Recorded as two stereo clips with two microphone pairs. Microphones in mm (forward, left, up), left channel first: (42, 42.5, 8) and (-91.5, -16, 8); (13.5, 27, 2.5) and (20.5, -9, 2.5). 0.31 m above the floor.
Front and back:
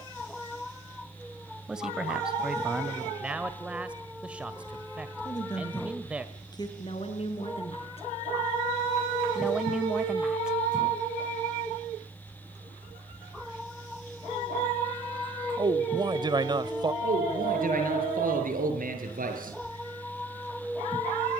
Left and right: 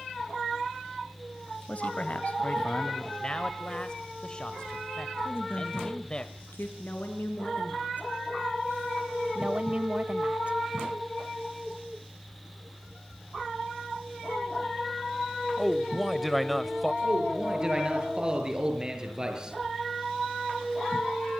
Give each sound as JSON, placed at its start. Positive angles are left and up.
{"t": 1.7, "sound": "a man speaking", "azimuth_deg": 120, "distance_m": 1.9}
{"t": 3.2, "sound": "a man speaking", "azimuth_deg": 135, "distance_m": 1.5}
{"t": 5.2, "sound": "a woman speaking", "azimuth_deg": 85, "distance_m": 4.0}
{"t": 6.8, "sound": "a woman speaking", "azimuth_deg": 70, "distance_m": 4.5}
{"t": 9.3, "sound": "a woman speaking", "azimuth_deg": -80, "distance_m": 1.0}
{"t": 15.6, "sound": "a man speaking", "azimuth_deg": -170, "distance_m": 1.0}
{"t": 17.0, "sound": "a man speaking", "azimuth_deg": -150, "distance_m": 7.0}